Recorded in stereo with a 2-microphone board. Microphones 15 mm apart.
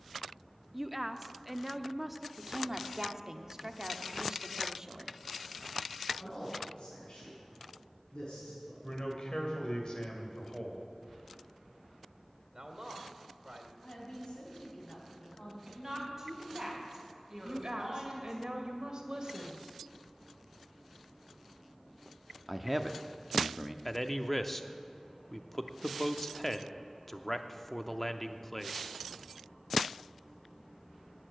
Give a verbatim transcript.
You asked, and now you must look The at me. camera, gasping, struck out and reached the shore shore. Renault carefully examined the hole. Now, Mom, he cried. I have been searching enough for the content. Not too fast. You asked, and now you must listen. I have it, came for me. At any risk, we put the boat's head direct for the landing place.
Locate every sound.
0.7 s a woman speaking: 10° right (ahead or behind), 0.7 m
2.4 s a woman speaking: 25° right (ahead or behind), 1.0 m
6.2 s a man speaking: 80° left, 6 m
8.8 s a man speaking: 60° left (ahead or behind), 2.0 m
12.5 s a man speaking: 40° right (ahead or behind), 1.6 m
13.8 s a woman speaking: 60° left (ahead or behind), 4 m
15.7 s a woman speaking: 15° right (ahead or behind), 4.5 m
17.4 s a woman speaking: 45° right (ahead or behind), 2 m
22.5 s a man speaking: 5° right (ahead or behind), 0.6 m
23.9 s a man speaking: 15° left (ahead or behind), 0.7 m